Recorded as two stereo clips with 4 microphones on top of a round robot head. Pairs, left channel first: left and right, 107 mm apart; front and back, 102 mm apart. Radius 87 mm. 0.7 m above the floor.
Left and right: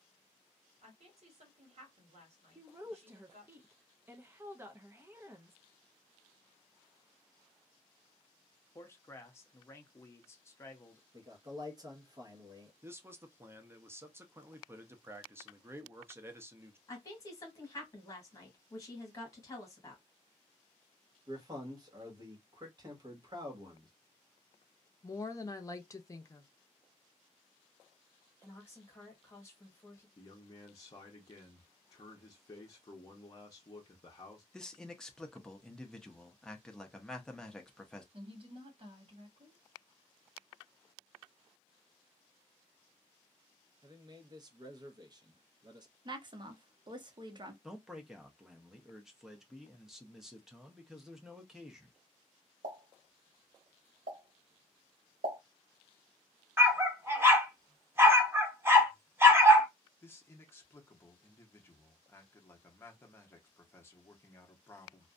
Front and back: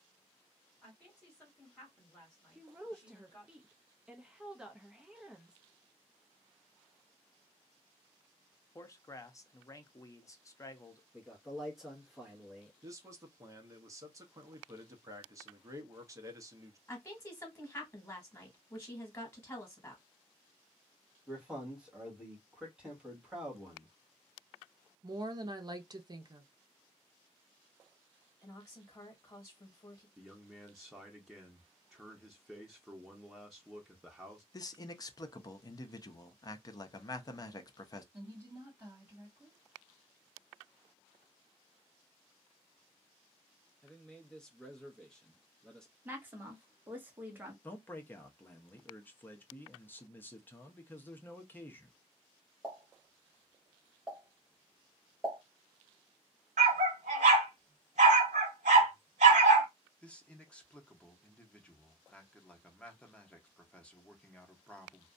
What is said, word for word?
I fancy something happened last night. She rose she to her got... feet and held out her hands. Hoarse grass and rank weeds straggled. We got the lights on, finally. This was the plan that was subsequently put into practice in the great works at Edison, New Jersey. I fancy something happened last night, which she has got to tell us about. Griffons are the quick-tempered, proud ones. More than I like to think of. An oxen cart cost from forty... The young man sighed again, turned his face for one last look at the house. This inexplicable individual acted like a mathematics professor. And he did not die directly? Having made this reservation, let us... Maximoff, blissfully drunk. Don't break out, Lamley, urged Fledgeby in a submissive tone, because there's no occasion. This inexplicable individual acted like a mathematics professor working out a problem.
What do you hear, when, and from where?
0.8 s a woman speaking: 85° right, 1.4 m
2.5 s a woman speaking: 110° right, 0.5 m
8.8 s a man speaking: 40° left, 0.7 m
11.1 s a man speaking: 95° right, 1.2 m
12.8 s a man speaking: 145° right, 0.8 m
16.9 s a woman speaking: 55° left, 1.3 m
21.3 s a man speaking: 105° right, 1.4 m
25.0 s a woman speaking: 140° left, 0.7 m
28.4 s a woman speaking: 40° left, 1.1 m
30.2 s a man speaking: 90° left, 0.8 m
34.5 s a man speaking: 10° left, 0.6 m
38.1 s a woman speaking: 105° right, 1.5 m
43.8 s a man speaking: 80° right, 0.8 m
46.0 s a woman speaking: 115° right, 0.8 m
47.6 s a man speaking: 15° right, 0.7 m
52.6 s a pop: 95° right, 1.5 m
56.6 s a dog barking: 160° right, 1.0 m
60.0 s a man speaking: 60° left, 0.9 m